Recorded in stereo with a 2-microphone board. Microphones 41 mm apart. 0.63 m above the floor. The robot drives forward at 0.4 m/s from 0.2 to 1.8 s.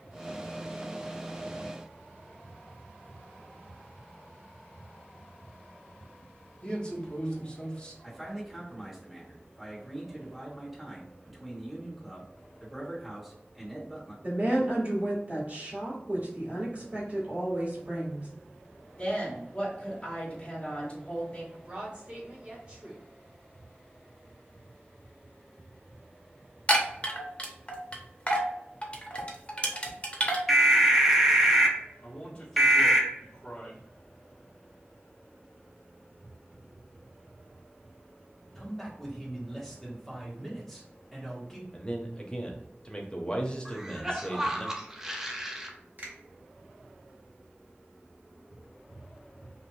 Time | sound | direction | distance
6.6 | a man speaking | 25° left (ahead or behind) | 1.0 m
8.0 | a man speaking | 5° right (ahead or behind) | 1.0 m
14.2 | a woman speaking | 45° right (ahead or behind) | 1.9 m
19.0 | a woman speaking | 25° left (ahead or behind) | 1.7 m
21.5 | a woman speaking | 25° right (ahead or behind) | 2.0 m
26.7 | a chime | 30° left (ahead or behind) | 0.6 m
30.5 | an alarm | centre (ahead or behind) | 0.6 m
32.0 | a man speaking | 25° left (ahead or behind) | 0.9 m
38.5 | a man speaking | 5° left (ahead or behind) | 1.2 m
41.7 | a man speaking | 20° left (ahead or behind) | 0.5 m
43.6 | a cough | 15° right (ahead or behind) | 0.5 m
46.0 | a finger snap | 55° right (ahead or behind) | 1.1 m